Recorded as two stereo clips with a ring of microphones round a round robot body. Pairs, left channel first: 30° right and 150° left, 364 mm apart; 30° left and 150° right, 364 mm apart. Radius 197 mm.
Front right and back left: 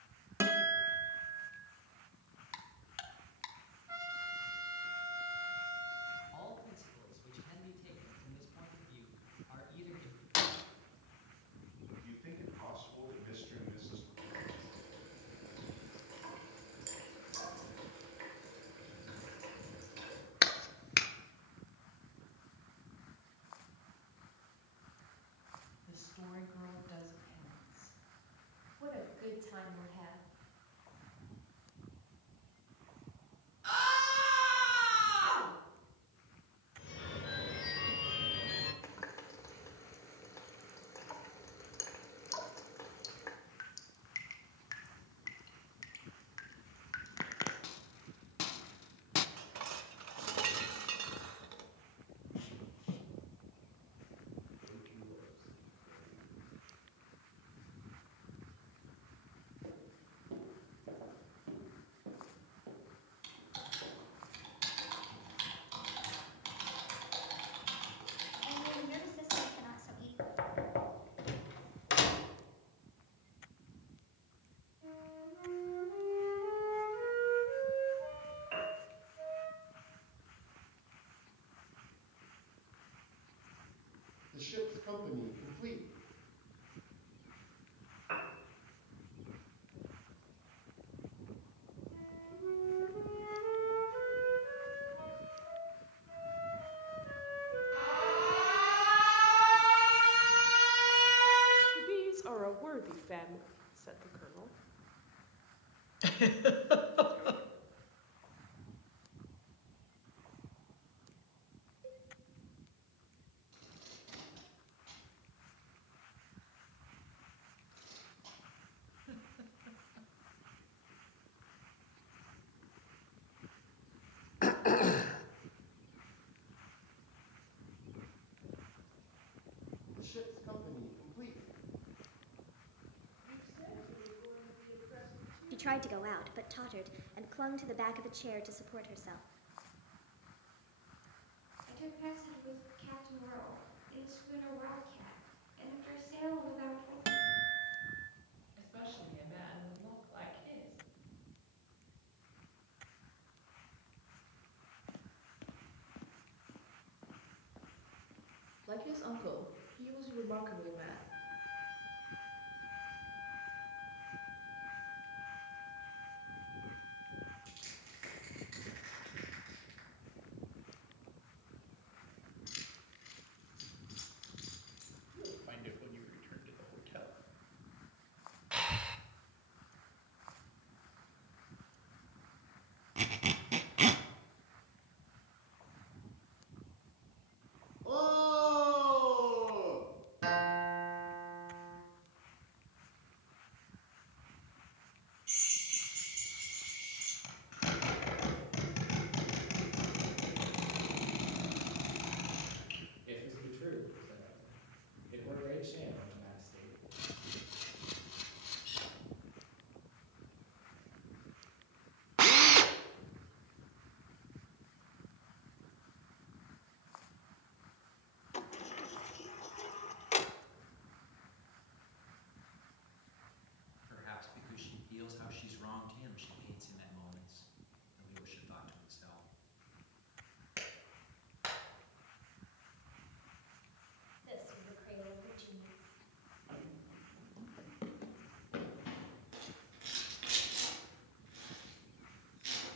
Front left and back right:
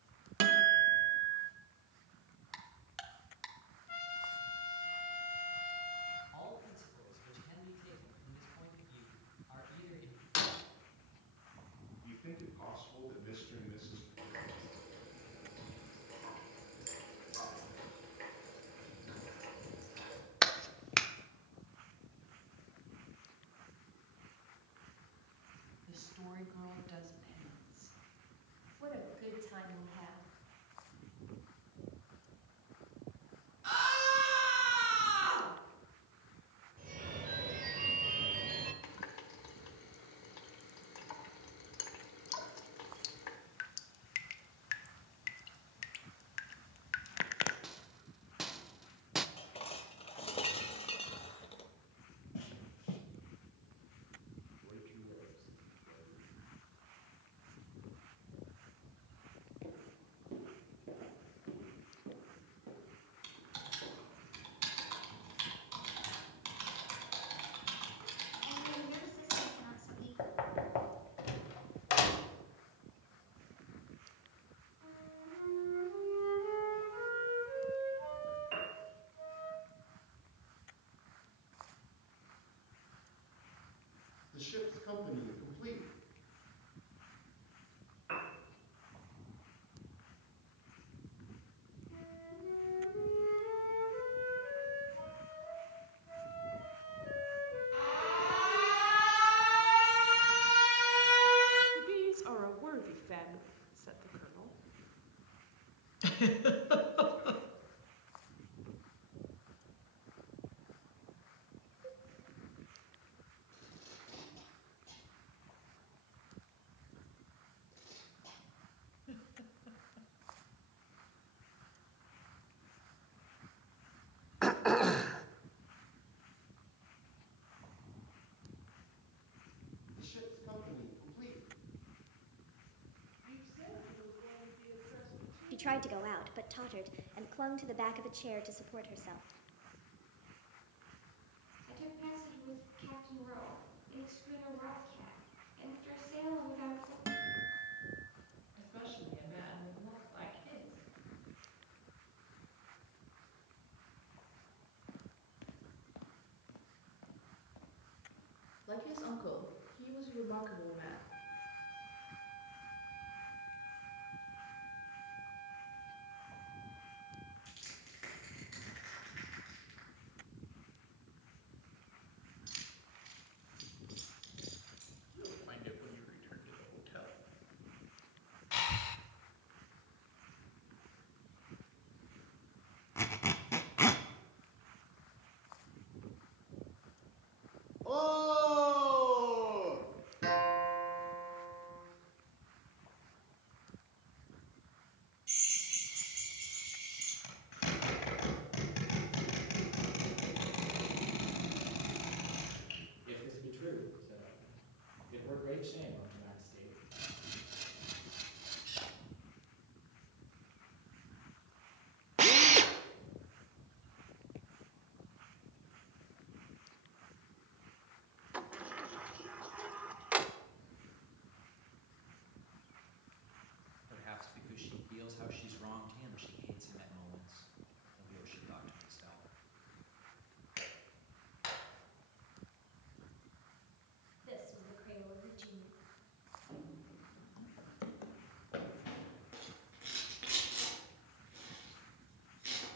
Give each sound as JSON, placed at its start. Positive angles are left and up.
{"t": 0.4, "sound": "a guitar", "azimuth_deg": -125, "distance_m": 1.4}
{"t": 2.5, "sound": "ticking", "azimuth_deg": -60, "distance_m": 1.3}
{"t": 3.9, "sound": "a trumpet", "azimuth_deg": 65, "distance_m": 1.4}
{"t": 6.3, "sound": "a man speaking", "azimuth_deg": 5, "distance_m": 4.0}
{"t": 10.3, "sound": "breaking glass", "azimuth_deg": -15, "distance_m": 1.1}
{"t": 12.0, "sound": "a man speaking", "azimuth_deg": 110, "distance_m": 7.0}
{"t": 14.2, "sound": "a running tap", "azimuth_deg": 140, "distance_m": 5.0}
{"t": 20.4, "sound": "a clap", "azimuth_deg": -55, "distance_m": 0.9}
{"t": 25.9, "sound": "a woman speaking", "azimuth_deg": -115, "distance_m": 3.0}
{"t": 28.8, "sound": "a woman speaking", "azimuth_deg": 180, "distance_m": 3.0}
{"t": 33.6, "sound": "a scream", "azimuth_deg": 165, "distance_m": 6.0}
{"t": 36.8, "sound": "a phone ringing", "azimuth_deg": -85, "distance_m": 1.2}
{"t": 38.8, "sound": "a running tap", "azimuth_deg": 50, "distance_m": 1.2}
{"t": 43.0, "sound": "dripping", "azimuth_deg": 50, "distance_m": 0.6}
{"t": 47.6, "sound": "a rattle", "azimuth_deg": -60, "distance_m": 0.7}
{"t": 49.4, "sound": "dishes clattering", "azimuth_deg": 105, "distance_m": 1.1}
{"t": 52.4, "sound": "footsteps", "azimuth_deg": 10, "distance_m": 1.5}
{"t": 54.6, "sound": "a man speaking", "azimuth_deg": -170, "distance_m": 2.5}
{"t": 59.6, "sound": "footsteps", "azimuth_deg": 135, "distance_m": 7.0}
{"t": 63.2, "sound": "typing on a keyboard", "azimuth_deg": 160, "distance_m": 3.5}
{"t": 68.4, "sound": "a woman speaking", "azimuth_deg": -15, "distance_m": 3.0}
{"t": 70.2, "sound": "knocking", "azimuth_deg": 30, "distance_m": 1.3}
{"t": 74.8, "sound": "a flute", "azimuth_deg": 160, "distance_m": 8.0}
{"t": 78.5, "sound": "a piano", "azimuth_deg": 175, "distance_m": 4.0}
{"t": 84.3, "sound": "a man speaking", "azimuth_deg": 85, "distance_m": 3.0}
{"t": 88.1, "sound": "a piano", "azimuth_deg": 150, "distance_m": 5.5}
{"t": 91.9, "sound": "a flute", "azimuth_deg": 95, "distance_m": 4.5}
{"t": 97.7, "sound": "an alarm", "azimuth_deg": 95, "distance_m": 4.5}
{"t": 101.8, "sound": "a woman speaking", "azimuth_deg": -120, "distance_m": 1.4}
{"t": 106.0, "sound": "a giggle", "azimuth_deg": -15, "distance_m": 1.2}
{"t": 111.8, "sound": "a cowbell", "azimuth_deg": 140, "distance_m": 1.9}
{"t": 113.5, "sound": "tape being pulled", "azimuth_deg": 115, "distance_m": 6.5}
{"t": 119.1, "sound": "a giggle", "azimuth_deg": 100, "distance_m": 1.1}
{"t": 124.4, "sound": "throat clearing", "azimuth_deg": -55, "distance_m": 0.8}
{"t": 130.0, "sound": "a man speaking", "azimuth_deg": 55, "distance_m": 3.0}
{"t": 133.2, "sound": "a woman speaking", "azimuth_deg": 160, "distance_m": 7.0}
{"t": 135.5, "sound": "a woman speaking", "azimuth_deg": 170, "distance_m": 1.0}
{"t": 141.7, "sound": "a woman speaking", "azimuth_deg": 160, "distance_m": 6.5}
{"t": 147.1, "sound": "a guitar", "azimuth_deg": 125, "distance_m": 0.7}
{"t": 148.6, "sound": "a woman speaking", "azimuth_deg": 160, "distance_m": 7.5}
{"t": 154.9, "sound": "footsteps", "azimuth_deg": -40, "distance_m": 0.7}
{"t": 158.7, "sound": "a woman speaking", "azimuth_deg": 90, "distance_m": 1.7}
{"t": 161.1, "sound": "a trumpet", "azimuth_deg": -20, "distance_m": 1.4}
{"t": 167.4, "sound": "crushing", "azimuth_deg": 120, "distance_m": 7.0}
{"t": 172.5, "sound": "keys jangling", "azimuth_deg": -80, "distance_m": 4.0}
{"t": 175.1, "sound": "a man speaking", "azimuth_deg": 80, "distance_m": 2.5}
{"t": 178.5, "sound": "breathing", "azimuth_deg": 65, "distance_m": 0.7}
{"t": 183.0, "sound": "a zipper", "azimuth_deg": 105, "distance_m": 0.7}
{"t": 187.8, "sound": "a shout", "azimuth_deg": 120, "distance_m": 1.7}
{"t": 190.2, "sound": "a guitar", "azimuth_deg": 145, "distance_m": 3.5}
{"t": 195.3, "sound": "a drill", "azimuth_deg": 145, "distance_m": 7.5}
{"t": 197.2, "sound": "a zipper", "azimuth_deg": 20, "distance_m": 4.5}
{"t": 203.1, "sound": "a man speaking", "azimuth_deg": 155, "distance_m": 7.0}
{"t": 206.9, "sound": "a camera shutter", "azimuth_deg": -80, "distance_m": 3.5}
{"t": 212.2, "sound": "a drill", "azimuth_deg": 145, "distance_m": 1.0}
{"t": 218.3, "sound": "a sliding door", "azimuth_deg": -70, "distance_m": 0.7}
{"t": 223.9, "sound": "a man speaking", "azimuth_deg": -80, "distance_m": 3.0}
{"t": 230.6, "sound": "a clap", "azimuth_deg": 65, "distance_m": 3.0}
{"t": 234.3, "sound": "a woman speaking", "azimuth_deg": 160, "distance_m": 4.0}
{"t": 236.5, "sound": "running footsteps", "azimuth_deg": 130, "distance_m": 1.6}
{"t": 239.3, "sound": "a rattle", "azimuth_deg": 125, "distance_m": 5.5}